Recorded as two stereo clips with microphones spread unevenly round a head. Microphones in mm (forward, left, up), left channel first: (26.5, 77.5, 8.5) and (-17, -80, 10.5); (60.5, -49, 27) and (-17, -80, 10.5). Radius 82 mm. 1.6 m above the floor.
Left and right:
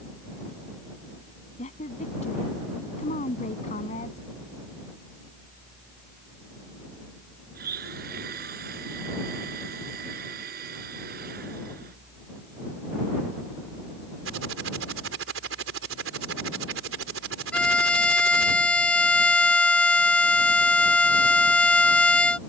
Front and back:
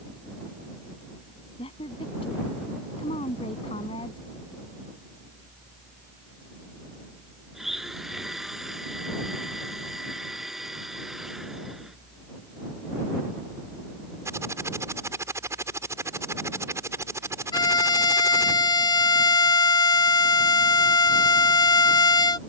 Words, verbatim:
Death is victory. Come on, brave comrades.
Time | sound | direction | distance
1.6 | a woman speaking | 25° left | ?
7.5 | a blender | 70° right | ?
14.2 | typing on a keyboard | 105° right | ?
17.5 | a violin | 10° right | ?